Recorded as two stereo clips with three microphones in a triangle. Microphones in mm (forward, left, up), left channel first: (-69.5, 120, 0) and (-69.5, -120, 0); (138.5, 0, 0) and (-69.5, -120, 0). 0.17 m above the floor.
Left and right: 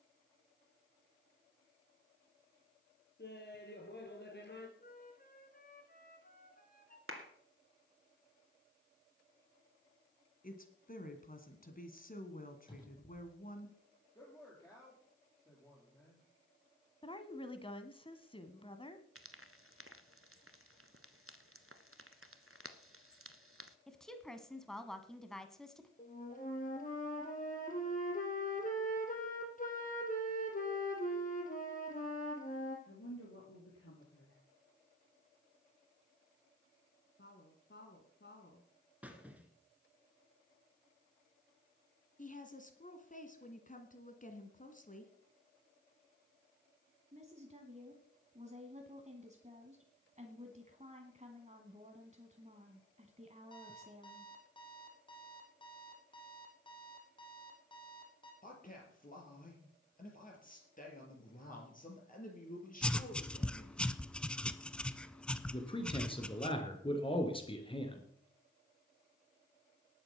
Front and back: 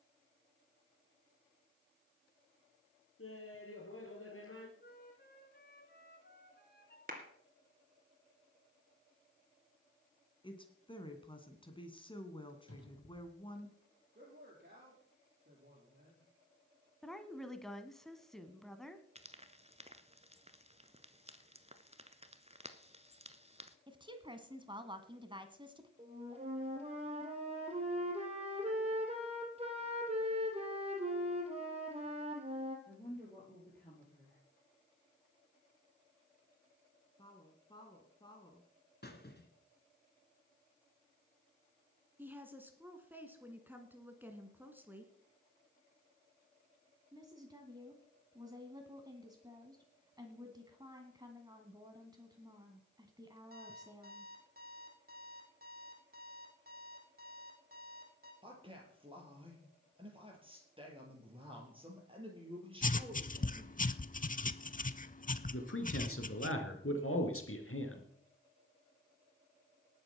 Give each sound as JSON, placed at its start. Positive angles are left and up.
{"t": 3.2, "sound": "laughter", "azimuth_deg": 50, "distance_m": 3.0}
{"t": 4.8, "sound": "a flute", "azimuth_deg": 55, "distance_m": 2.0}
{"t": 7.1, "sound": "a clap", "azimuth_deg": -100, "distance_m": 2.5}
{"t": 10.4, "sound": "a woman speaking", "azimuth_deg": 85, "distance_m": 1.9}
{"t": 12.7, "sound": "a cupboard door", "azimuth_deg": 20, "distance_m": 4.0}
{"t": 14.2, "sound": "a man speaking", "azimuth_deg": 165, "distance_m": 6.0}
{"t": 17.0, "sound": "a woman speaking", "azimuth_deg": 115, "distance_m": 1.2}
{"t": 19.1, "sound": "frying", "azimuth_deg": -85, "distance_m": 1.0}
{"t": 23.9, "sound": "a woman speaking", "azimuth_deg": 175, "distance_m": 1.3}
{"t": 26.0, "sound": "a flute", "azimuth_deg": 145, "distance_m": 3.0}
{"t": 32.9, "sound": "a woman speaking", "azimuth_deg": 115, "distance_m": 4.0}
{"t": 37.2, "sound": "a woman speaking", "azimuth_deg": 95, "distance_m": 1.6}
{"t": 39.0, "sound": "a squeak", "azimuth_deg": -5, "distance_m": 1.7}
{"t": 42.2, "sound": "a woman speaking", "azimuth_deg": 130, "distance_m": 2.0}
{"t": 47.1, "sound": "a woman speaking", "azimuth_deg": -95, "distance_m": 1.7}
{"t": 53.5, "sound": "an alarm clock", "azimuth_deg": 160, "distance_m": 3.0}
{"t": 58.4, "sound": "a man speaking", "azimuth_deg": 145, "distance_m": 4.5}
{"t": 62.8, "sound": "writing", "azimuth_deg": 10, "distance_m": 0.5}
{"t": 65.5, "sound": "a man speaking", "azimuth_deg": 25, "distance_m": 2.5}